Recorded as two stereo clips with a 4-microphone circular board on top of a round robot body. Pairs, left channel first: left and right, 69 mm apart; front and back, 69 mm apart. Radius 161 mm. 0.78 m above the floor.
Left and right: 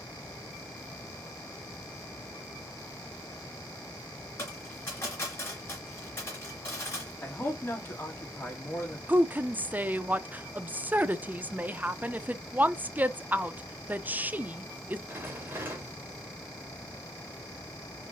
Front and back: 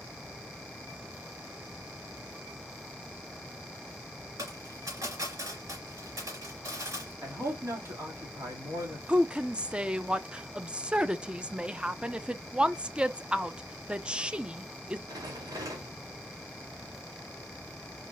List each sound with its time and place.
4.4 s a dropped coin: 140° left, 3 m
7.2 s a man speaking: 140° left, 2 m
9.1 s a woman speaking: 120° right, 0.6 m
15.1 s a rattle: 150° right, 1.5 m